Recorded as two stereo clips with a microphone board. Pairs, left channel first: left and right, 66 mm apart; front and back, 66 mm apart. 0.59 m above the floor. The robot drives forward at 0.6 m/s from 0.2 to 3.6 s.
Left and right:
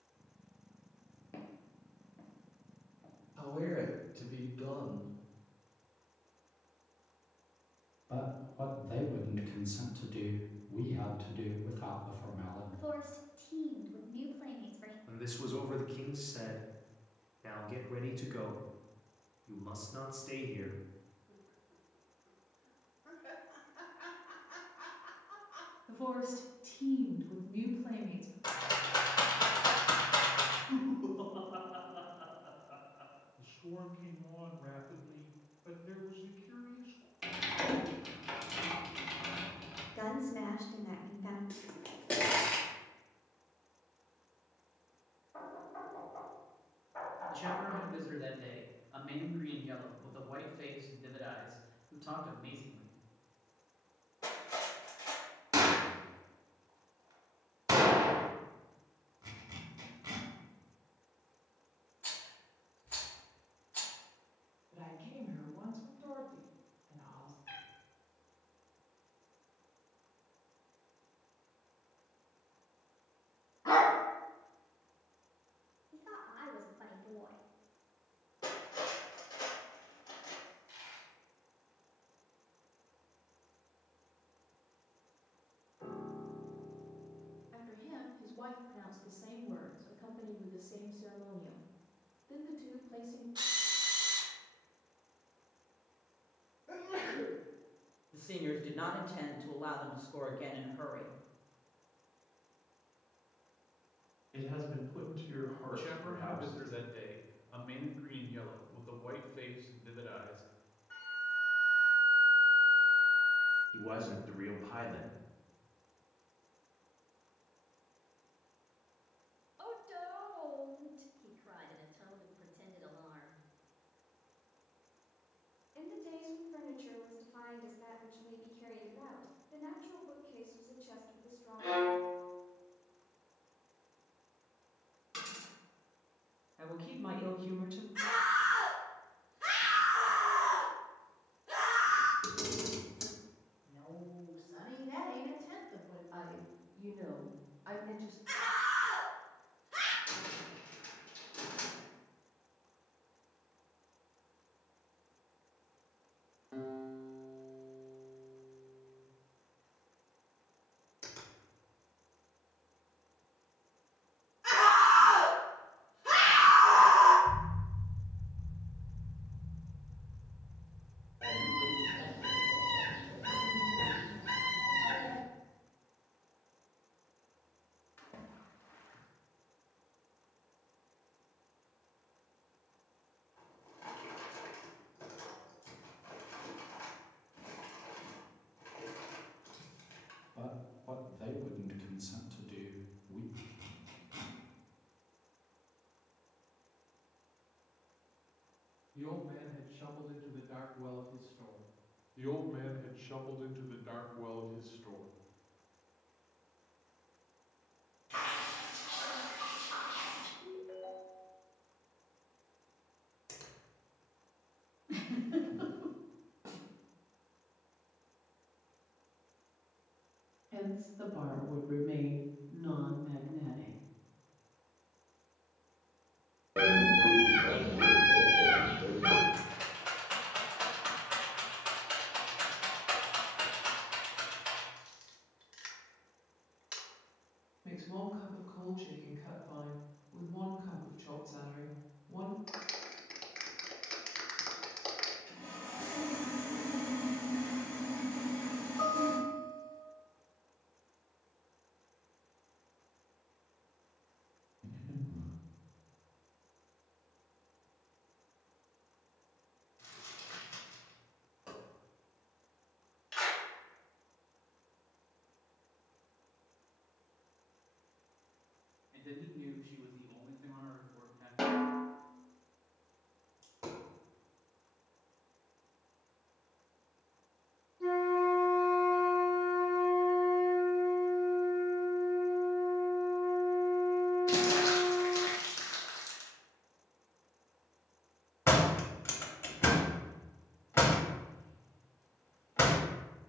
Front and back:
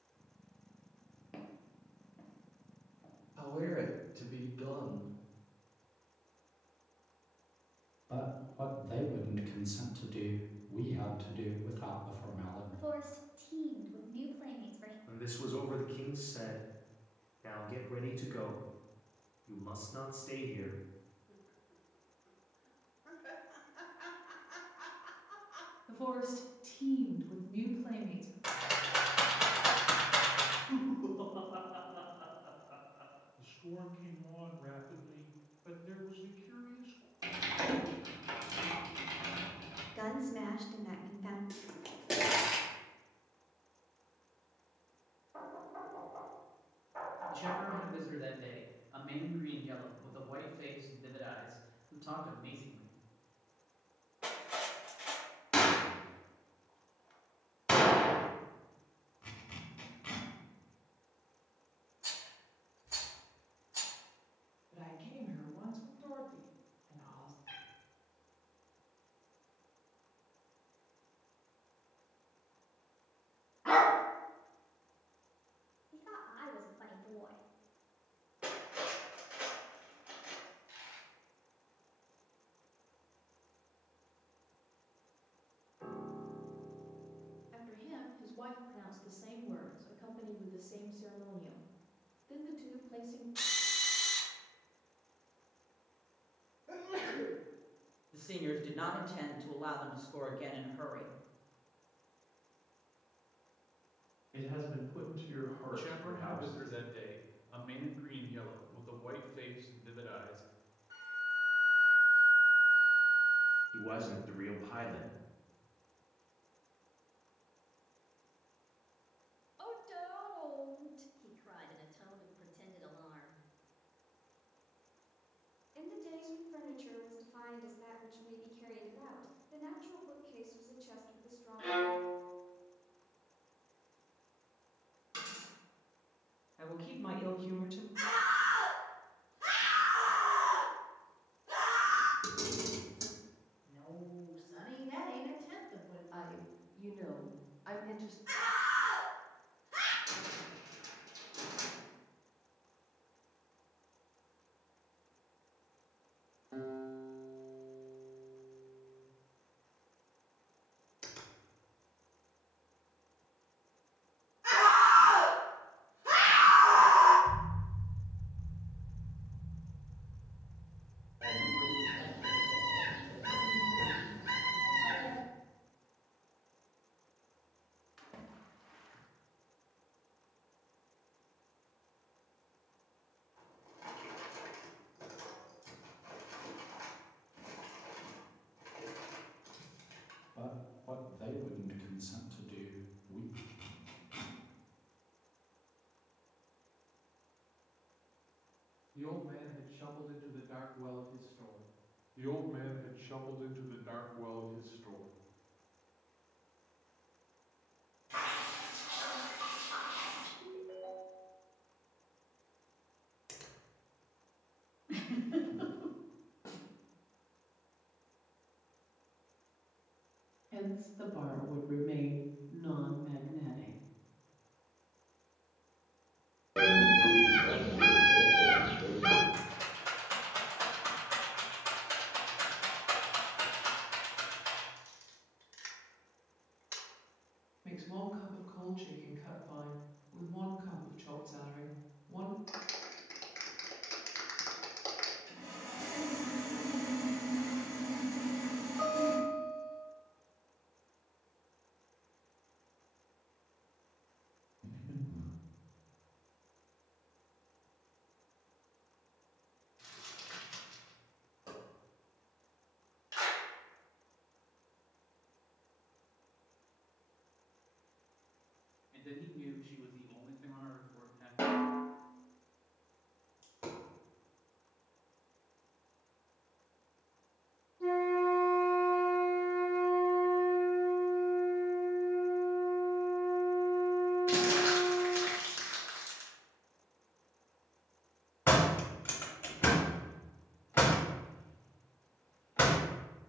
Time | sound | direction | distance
1.3 | footsteps | 85° left | 0.7 m
3.4 | a man speaking | 155° left | 1.9 m
8.1 | a man speaking | 100° left | 1.3 m
12.7 | a woman speaking | 135° left | 0.7 m
15.1 | a man speaking | 5° right | 0.8 m
21.3 | laughter | 85° left | 1.0 m
25.9 | a woman speaking | 70° left | 1.0 m
28.4 | a rattle | 95° left | 0.7 m
30.7 | laughter | 165° left | 1.7 m
33.4 | a man speaking | 110° left | 1.2 m
37.2 | typing on a keyboard | 175° right | 0.8 m
40.0 | a woman speaking | 80° left | 0.7 m
41.5 | a pop | 110° left | 0.8 m
45.3 | knocking | 150° left | 2.0 m
47.3 | a man speaking | 175° right | 0.8 m
54.2 | cutlery clinking | 110° left | 0.9 m
55.5 | a gunshot | 80° right | 0.6 m
59.2 | a zipper | 75° right | 0.5 m
62.0 | a rattle | 150° left | 1.0 m
64.7 | a woman speaking | 115° right | 1.2 m
67.5 | a cat meowing | 40° left | 0.5 m
73.7 | a dog barking | 75° left | 1.3 m
75.9 | a woman speaking | 45° right | 0.7 m
78.4 | cutlery clinking | 110° left | 0.7 m
80.5 | a dropped coin | 135° right | 1.4 m
85.8 | a piano | 105° left | 0.9 m
87.5 | a woman speaking | 90° left | 1.3 m
93.3 | a drill | 85° right | 0.6 m
96.7 | a sneeze | 140° left | 1.3 m
98.1 | a woman speaking | 55° left | 0.6 m
104.3 | a man speaking | straight behind | 1.2 m
105.7 | a man speaking | 65° left | 0.6 m
110.9 | a flute | 160° left | 0.8 m
113.7 | a man speaking | 120° right | 0.6 m
119.6 | a woman speaking | 70° right | 0.6 m
125.8 | a woman speaking | 80° left | 0.7 m
131.6 | a violin | 85° left | 1.1 m
135.1 | a dropped coin | straight behind | 1.9 m
136.6 | a woman speaking | 60° right | 0.8 m
137.9 | a scream | 165° right | 1.8 m
142.2 | a camera shutter | 170° right | 0.6 m
143.7 | a woman speaking | 115° left | 1.4 m
146.1 | a woman speaking | 85° right | 0.7 m
148.3 | a scream | 170° right | 1.4 m
150.1 | a cupboard door | 160° left | 0.5 m
156.5 | a guitar | 160° right | 0.7 m
161.0 | a finger snap | 75° left | 1.3 m
164.4 | a scream | 175° right | 1.8 m
167.2 | an explosion | 160° left | 1.4 m
171.2 | a scream | 140° left | 1.7 m
178.0 | a splash | 85° left | 0.6 m
183.4 | a drawer | 140° left | 0.8 m
190.3 | a man speaking | 10° right | 0.8 m
193.3 | a zipper | 75° right | 0.6 m
198.9 | a man speaking | 130° right | 1.5 m
202.2 | a man speaking | 165° left | 0.6 m
208.1 | dripping | 155° left | 2.0 m
210.4 | a ringtone | 170° left | 1.1 m
213.3 | a finger snap | 95° left | 0.8 m
214.9 | a giggle | 120° right | 1.0 m
216.4 | a snare drum | 45° right | 0.6 m
220.5 | a woman speaking | 135° right | 1.5 m
226.6 | a scream | 80° right | 0.6 m
229.3 | a rattle | 160° right | 1.0 m
234.8 | a camera shutter | 150° right | 0.6 m
237.6 | a woman speaking | 105° left | 1.9 m
242.5 | a clap | 20° left | 0.6 m
245.3 | sawing | 150° left | 1.2 m
248.8 | a guitar | 105° left | 0.6 m
254.6 | breathing | 155° right | 0.8 m
259.8 | crumpling | 90° left | 1.1 m
261.5 | a dropped coin | 165° right | 1.2 m
263.1 | a clap | 170° left | 0.8 m
268.9 | a man speaking | 85° right | 0.7 m
271.4 | a snare drum | straight ahead | 0.6 m
273.4 | a dropped coin | 125° right | 1.0 m
277.8 | a flute | 10° right | 1.1 m
284.3 | crumpling | 125° left | 0.8 m
288.5 | a door slam | 45° left | 0.5 m